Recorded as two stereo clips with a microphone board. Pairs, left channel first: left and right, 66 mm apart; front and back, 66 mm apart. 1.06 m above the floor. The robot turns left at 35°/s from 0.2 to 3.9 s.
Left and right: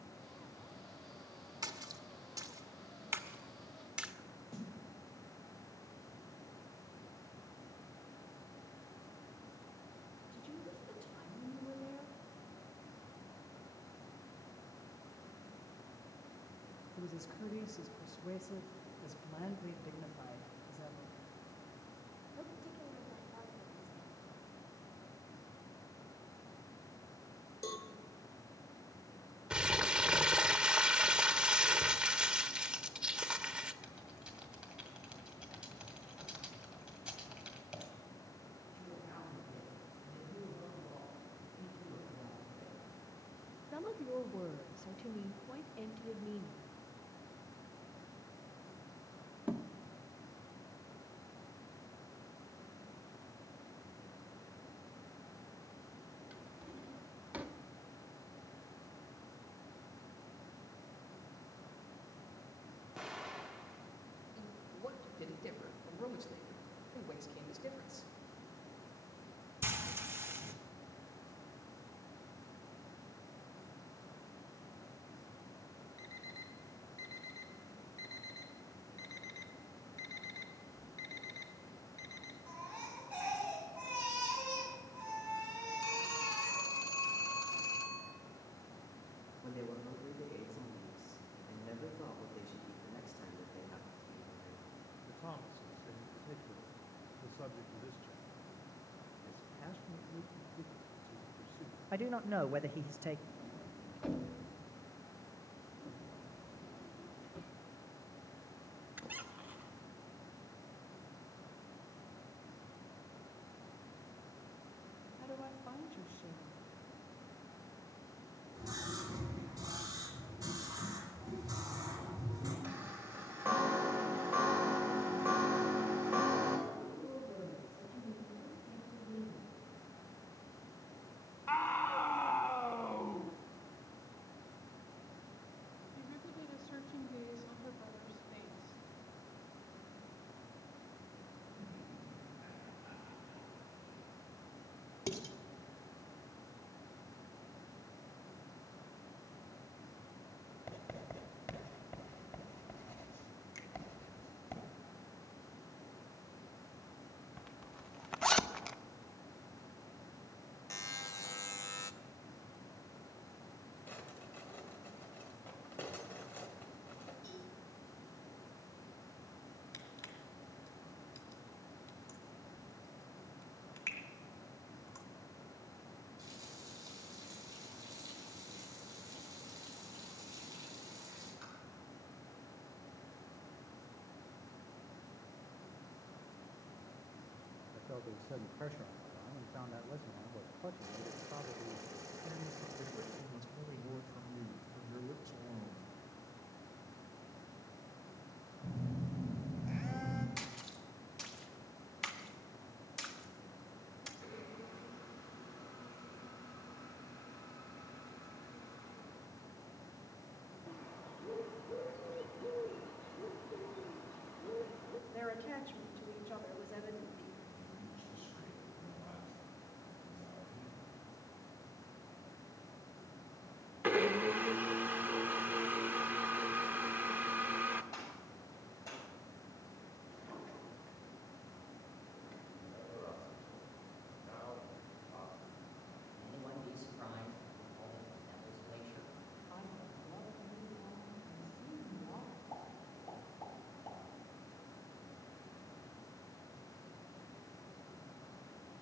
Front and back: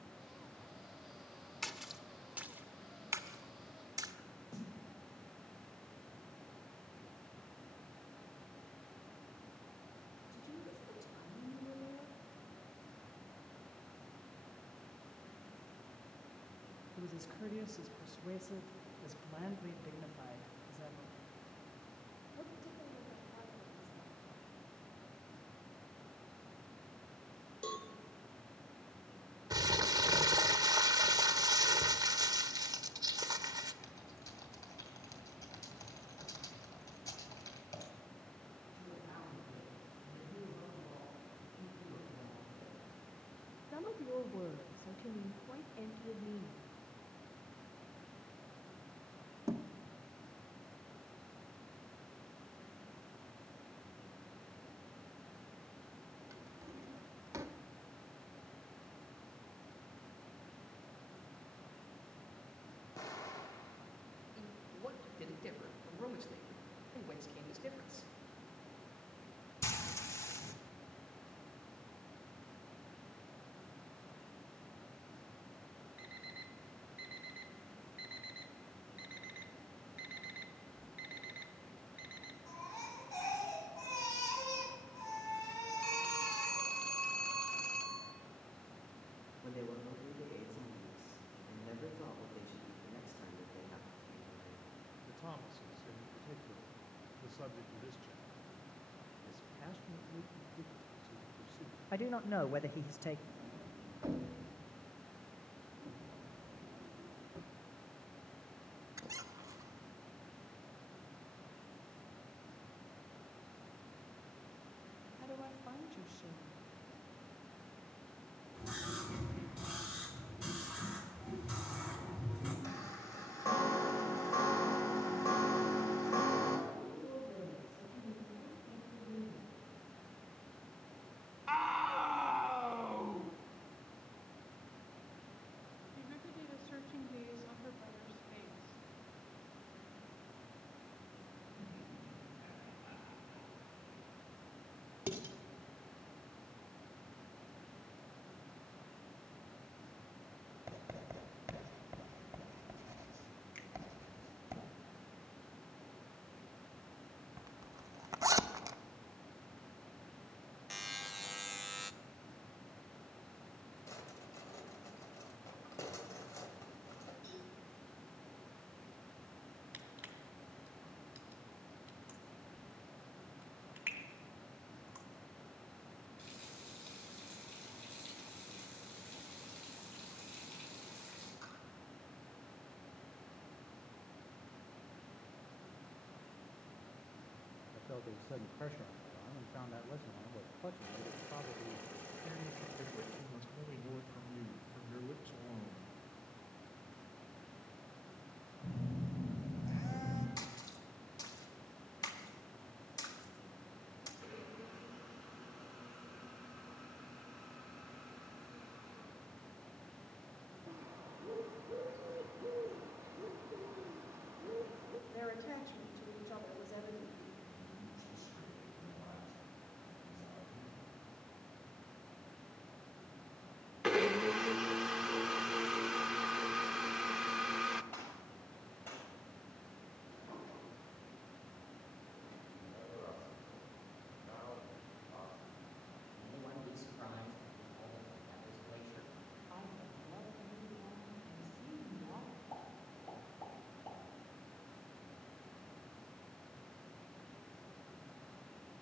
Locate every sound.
1.6 s a splash: 85° right, 0.9 m; by 4.1 s 165° right, 0.9 m
4.5 s a snare drum: straight ahead, 3 m
10.3 s a woman speaking: 15° left, 2 m
17.0 s a woman speaking: 85° left, 1.3 m
22.4 s a woman speaking: 15° right, 2.5 m
27.6 s a cowbell: 70° left, 1.3 m
29.5 s crumpling: 170° right, 0.6 m
33.8 s typing on a keyboard: 15° right, 2 m
38.7 s a woman speaking: 25° left, 7 m
43.7 s a woman speaking: 20° left, 0.6 m
49.5 s a thud: 155° right, 0.7 m
56.3 s a drawer: 150° right, 0.7 m
63.0 s an explosion: 10° right, 1.0 m
64.3 s a man speaking: 75° left, 1.9 m
69.6 s frying: 40° right, 1.1 m
76.0 s an alarm clock: 115° left, 1.1 m
82.5 s a baby crying: 25° right, 6 m
85.8 s a phone ringing: 70° left, 2 m
89.4 s a man speaking: 50° left, 1.7 m
95.1 s a man speaking: 95° left, 0.5 m
101.9 s a man speaking: 45° right, 0.5 m
103.3 s a sliding door: 170° left, 0.8 m
109.0 s a squeak: 150° right, 0.6 m
115.2 s a woman speaking: 100° left, 0.6 m
118.5 s a scream: 75° right, 4 m
122.6 s a chime: 35° right, 3.5 m
126.7 s a woman speaking: 5° right, 5 m
131.5 s a scream: 105° left, 0.6 m
135.9 s a woman speaking: 70° left, 1.4 m
141.6 s laughter: 30° right, 8.5 m
145.1 s dishes clattering: 120° left, 1.5 m
150.7 s writing: 135° left, 1.7 m
153.6 s a finger snap: 65° left, 1.3 m
157.4 s a zipper: 165° left, 0.5 m
160.7 s a buzzer: 90° left, 0.5 m
163.9 s a drawer: 30° left, 1.8 m
167.2 s a cowbell: 45° left, 5 m
169.7 s crushing: 120° left, 2.5 m
176.2 s a running tap: 65° right, 6.5 m
181.4 s tapping: 15° right, 8 m
187.7 s a man speaking: 55° right, 0.5 m
190.8 s boiling: 60° right, 2.0 m
192.2 s a man speaking: 65° right, 1.0 m
198.6 s a phone buzzing: 10° left, 1.6 m
200.4 s a splash: 5° left, 1.7 m
204.2 s a blender: 80° left, 3 m
210.7 s a bird: 145° left, 0.7 m
215.1 s a woman speaking: 30° left, 2 m
217.4 s a man speaking: 25° left, 6.5 m
223.8 s a blender: 100° right, 0.7 m
227.9 s a gunshot: 55° left, 7 m
230.1 s a drawer: 10° right, 7.5 m
232.4 s a man speaking: 45° left, 4.5 m
236.2 s a man speaking: 25° right, 5.5 m
239.5 s a woman speaking: 95° left, 3 m
242.5 s a pop: 45° left, 2.5 m